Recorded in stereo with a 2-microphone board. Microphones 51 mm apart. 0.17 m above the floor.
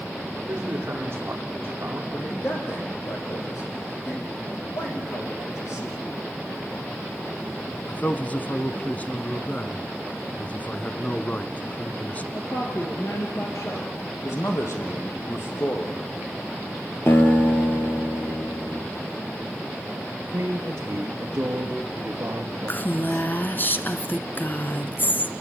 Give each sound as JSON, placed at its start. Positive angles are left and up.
{"t": 0.5, "sound": "a man speaking", "side_deg": -45, "distance_m": 7.5}
{"t": 2.1, "sound": "a man speaking", "side_deg": 70, "distance_m": 6.5}
{"t": 7.9, "sound": "a man speaking", "side_deg": 30, "distance_m": 1.5}
{"t": 12.3, "sound": "a woman speaking", "side_deg": 65, "distance_m": 3.0}
{"t": 14.2, "sound": "a man speaking", "side_deg": 65, "distance_m": 5.0}
{"t": 17.1, "sound": "a guitar", "side_deg": 45, "distance_m": 3.5}
{"t": 20.3, "sound": "a man speaking", "side_deg": -50, "distance_m": 3.5}
{"t": 22.7, "sound": "a woman speaking", "side_deg": 40, "distance_m": 2.0}